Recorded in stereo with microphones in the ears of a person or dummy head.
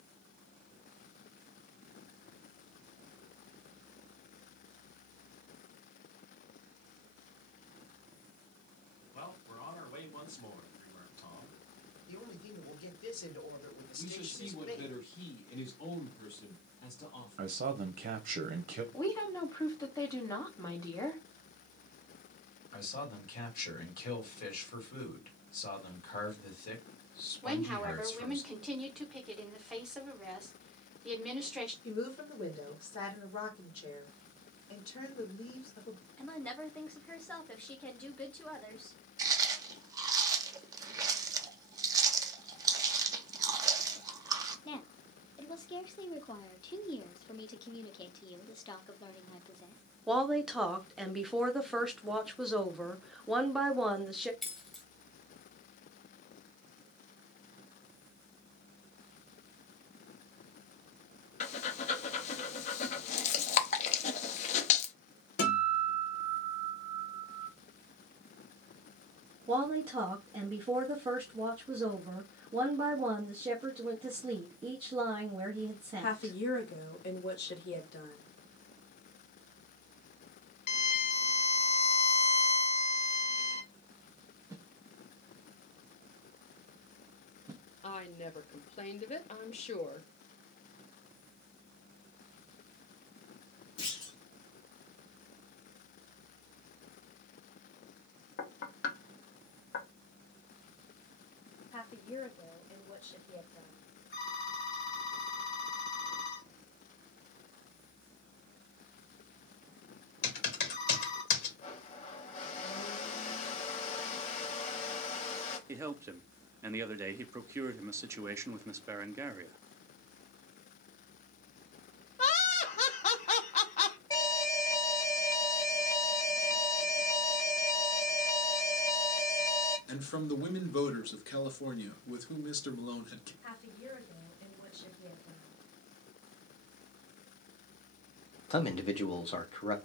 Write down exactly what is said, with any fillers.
Well, we're on our way once more, remarked Tom. The only thing that will get this into orbit with the we station is We shall see what better he, in his own person, has to offer. I saw them capture and kill... We have no proof that they do not, my dear. I saw them capture and kill fish for food. Saw them carve the thick, spongy When, however, women continued to picket in the face of arrest, the administration... He moved from the window, sat in a rocking chair, and turned the leaves of a... Emma never thinks of herself if she can do good to others. Now, it will scarcely require two years for me to communicate to you the stock of learning I possess. While they talked, and before the first watch was over, one by one the ship... While they talked, and before the first watch was over, one by one the shepherds went to sleep, each lying where he had sat. Half a year ago, and what should he have done? I never complained of it, I'm sure. Half a year ago, and what should he have done? He helped him, and the other day he procured him a situation with Miss Berengaria. And from the women voters of California with whom Mister Malone had... Half a year ago, and what should he have done? Some individuals are corrupt.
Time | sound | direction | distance
9.1 | a man speaking | 45° left (ahead or behind) | 1.9 m
12.1 | a man speaking | 75° left (ahead or behind) | 1.5 m
14.0 | a man speaking | 55° left (ahead or behind) | 2.0 m
17.4 | a man speaking | 45° right (ahead or behind) | 0.6 m
18.9 | a woman speaking | 25° left (ahead or behind) | 1.0 m
22.7 | a man speaking | 50° left (ahead or behind) | 1.8 m
27.4 | a woman speaking | centre (ahead or behind) | 1.2 m
31.8 | a woman speaking | 45° left (ahead or behind) | 1.5 m
36.2 | a woman speaking | 10° left (ahead or behind) | 1.0 m
39.2 | chewing | 25° right (ahead or behind) | 0.6 m
44.6 | a woman speaking | 25° left (ahead or behind) | 0.8 m
50.1 | a woman speaking | centre (ahead or behind) | 0.6 m
54.4 | keys jangling | 5° left (ahead or behind) | 0.7 m
61.4 | breathing | 40° left (ahead or behind) | 0.6 m
65.4 | a guitar | 65° left (ahead or behind) | 1.0 m
69.5 | a woman speaking | 25° right (ahead or behind) | 1.0 m
76.0 | a woman speaking | 65° left (ahead or behind) | 1.2 m
80.7 | a violin | 60° left (ahead or behind) | 0.6 m
84.5 | a whoosh | 15° right (ahead or behind) | 0.7 m
87.8 | a woman speaking | 40° left (ahead or behind) | 0.6 m
93.8 | a clunk | 30° left (ahead or behind) | 1.1 m
98.4 | knocking | 65° left (ahead or behind) | 1.0 m
101.7 | a woman speaking | 40° left (ahead or behind) | 1.7 m
104.1 | a phone ringing | 55° left (ahead or behind) | 1.9 m
110.2 | typing on a keyboard | 65° left (ahead or behind) | 1.6 m
111.6 | a blender | 35° left (ahead or behind) | 0.8 m
115.7 | a man speaking | 20° right (ahead or behind) | 0.6 m
122.2 | laughter | 40° left (ahead or behind) | 0.7 m
124.1 | an alarm | 15° left (ahead or behind) | 0.6 m
129.9 | a man speaking | 85° left | 1.2 m
133.4 | a woman speaking | 50° left (ahead or behind) | 2.0 m
138.5 | a man speaking | 35° left (ahead or behind) | 0.7 m